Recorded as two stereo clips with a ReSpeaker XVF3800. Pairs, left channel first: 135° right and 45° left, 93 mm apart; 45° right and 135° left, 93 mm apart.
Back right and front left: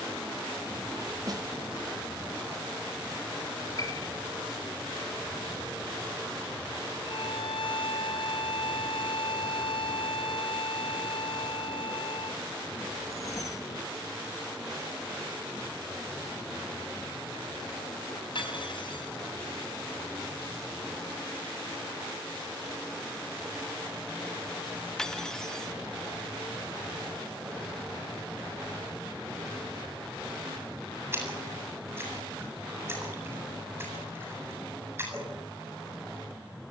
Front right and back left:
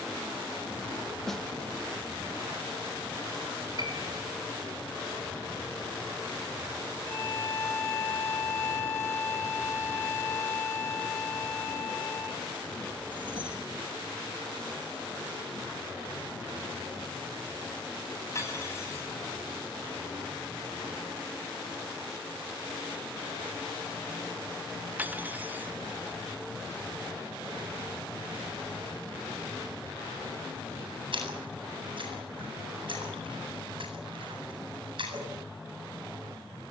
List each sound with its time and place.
1.3 s a snare drum: 40° left, 0.9 m
3.8 s a piano: 175° left, 3 m
7.1 s a violin: 110° right, 6 m
13.1 s a whoosh: 170° left, 2 m
18.4 s cutlery clinking: 105° right, 9 m
25.0 s cutlery clinking: 155° left, 0.7 m
31.1 s a splash: 110° left, 7.5 m